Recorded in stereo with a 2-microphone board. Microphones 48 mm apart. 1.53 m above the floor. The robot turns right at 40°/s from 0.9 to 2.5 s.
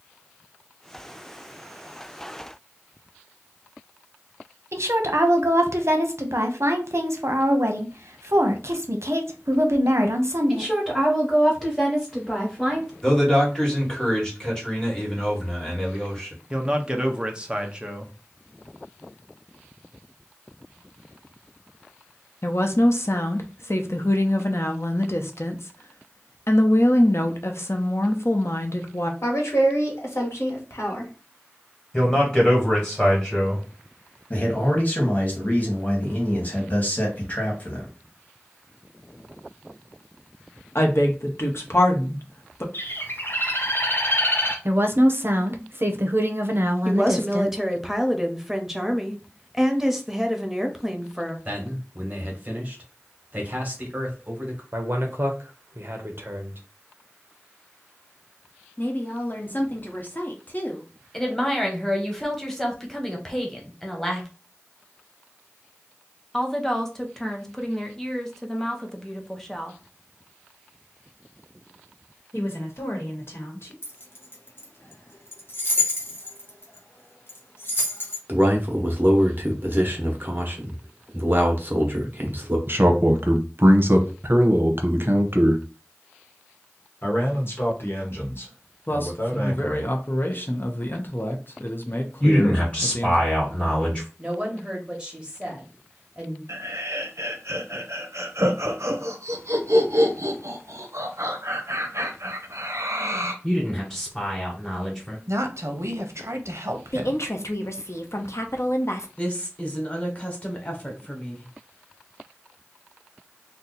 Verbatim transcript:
In short, I will go off to Venice to buy fine things for our wedding. For, kiss me, Kate, we will be married on Sunday. In short, I will go off to Venice to buy fine... Though the doctors encouraged Katerina Ivanovna and Ilyosha. He'll not get over it, sighed Joe. There was no sound, save the hooting of an owl in the distance, and the wailing note of some mournful-minded watch. Arbitrary assumption of power. He'll not get over it, sighed Joe. They had already surmised the reason why the Indians had thus set a trap for them. I beg the Duke's pardon, but... There was no sound, save the hooting of an owl in the distance. He was a military pilot in the French army, and is the head of an airplane firm. Then, when they had finished, they cast the earth over the... By one o'clock, we had returned. Maybe I'll learn something to recite, too. In admiring her, you felt yourself becoming a pagan and a lackey. All the dolls took turns putting their ears to the mouth of the beautiful shell. He was an authority in the town. The rifle was lowered to a position of caution, and the loud soldier came slowly. Shopwalker brings up parallel to the counter. I ran and stopped the engines. Thus, from the very operation of the intellect, it is made clear... You didn't have to spy out knowledge. No one heard what she said, and... You didn't have to spy out knowledge from... Not till we have tried to help him. The interest we receive from capital investment... This is an unaccustomed effort for me.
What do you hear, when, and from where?
4.7 s a woman speaking: 75° right (ahead or behind), 0.7 m
10.5 s a woman speaking: centre (ahead or behind), 1.3 m
13.0 s a man speaking: 15° left (ahead or behind), 1.4 m
16.5 s a man speaking: 20° right (ahead or behind), 0.6 m
22.4 s a woman speaking: 65° left (ahead or behind), 0.6 m
29.2 s a woman speaking: 75° left (ahead or behind), 1.3 m
31.9 s a man speaking: 10° left (ahead or behind), 1.6 m
34.3 s a man speaking: 35° left (ahead or behind), 1.4 m
40.8 s a woman speaking: 65° left (ahead or behind), 0.9 m
42.7 s a bird: 50° left (ahead or behind), 0.6 m
44.6 s a woman speaking: 50° right (ahead or behind), 0.5 m
46.9 s a woman speaking: 5° right (ahead or behind), 0.6 m
51.5 s a man speaking: 30° right (ahead or behind), 1.2 m
54.7 s a man speaking: 50° right (ahead or behind), 0.7 m
58.8 s a woman speaking: 40° left (ahead or behind), 0.7 m
61.1 s a woman speaking: 10° left (ahead or behind), 1.0 m
66.3 s a woman speaking: 10° left (ahead or behind), 0.8 m
72.3 s a woman speaking: 60° left (ahead or behind), 1.2 m
73.8 s keys jangling: 55° left (ahead or behind), 0.7 m
78.3 s a man speaking: 40° right (ahead or behind), 1.0 m
82.7 s a man speaking: 50° right (ahead or behind), 0.7 m
87.0 s a man speaking: 55° left (ahead or behind), 1.1 m
88.9 s a man speaking: 50° left (ahead or behind), 0.6 m
92.2 s a man speaking: 25° left (ahead or behind), 1.4 m
94.2 s a woman speaking: 20° right (ahead or behind), 1.2 m
96.5 s laughter: 80° right, 0.6 m
103.4 s a man speaking: centre (ahead or behind), 1.0 m
105.3 s a woman speaking: 75° right (ahead or behind), 0.7 m
106.9 s a woman speaking: 70° left (ahead or behind), 0.6 m
109.2 s a woman speaking: 30° left (ahead or behind), 1.0 m